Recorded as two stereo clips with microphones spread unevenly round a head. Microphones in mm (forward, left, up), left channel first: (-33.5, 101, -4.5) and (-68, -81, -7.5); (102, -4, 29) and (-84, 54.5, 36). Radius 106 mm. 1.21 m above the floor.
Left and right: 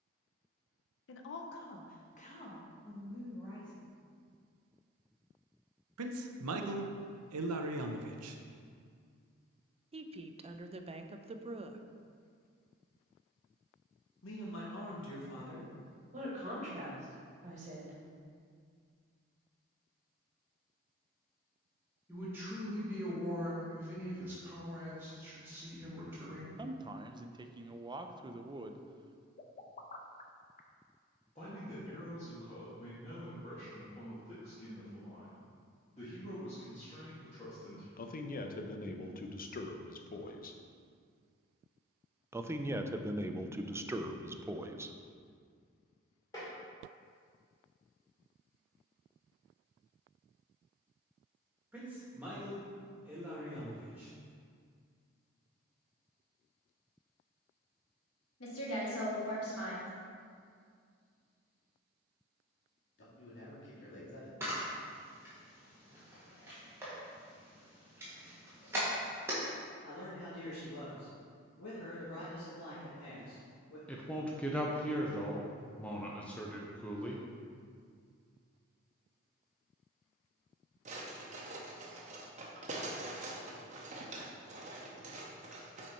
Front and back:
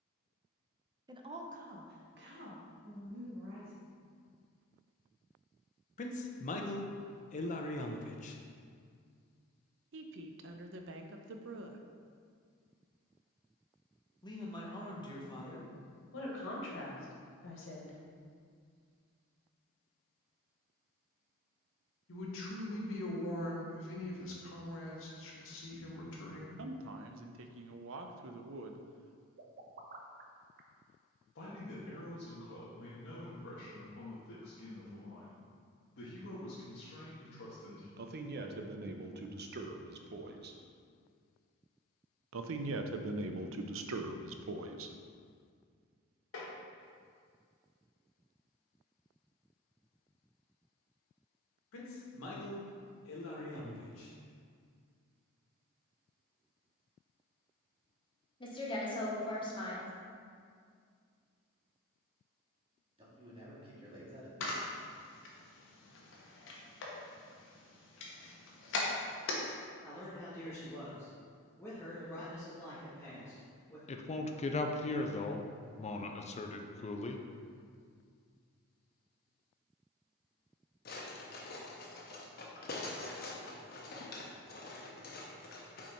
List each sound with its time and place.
1.1 s a woman speaking: 90° left, 0.7 m; by 3.8 s 145° left, 2.5 m
6.0 s a man speaking: 75° right, 0.6 m
9.9 s a woman speaking: 160° right, 0.5 m
14.2 s a man speaking: 50° left, 1.4 m
16.1 s a woman speaking: 40° right, 1.6 m
22.1 s a man speaking: 20° right, 1.3 m
26.6 s a man speaking: 170° right, 0.5 m
29.4 s a pop: 125° left, 0.6 m
31.4 s a man speaking: 15° left, 1.3 m
38.0 s a man speaking: 125° left, 0.6 m
42.3 s a man speaking: straight behind, 0.5 m
46.3 s tapping: 5° left, 1.7 m
51.7 s a man speaking: 20° right, 1.7 m
58.4 s a woman speaking: 50° left, 1.7 m
63.0 s a man speaking: 100° left, 2 m
64.4 s a camera shutter: 25° right, 1.2 m
69.8 s a man speaking: 60° left, 1.5 m
73.9 s a man speaking: straight ahead, 0.6 m
80.8 s a drawer: 55° right, 0.7 m